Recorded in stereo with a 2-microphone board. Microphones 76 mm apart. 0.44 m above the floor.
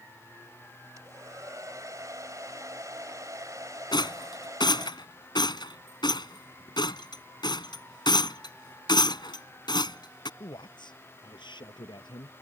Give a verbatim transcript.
What? I shouted at him.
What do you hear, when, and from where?
1.0 s a hair dryer: 50° right (ahead or behind)
3.9 s a rattle: 75° left (ahead or behind)
10.4 s a man speaking: 85° left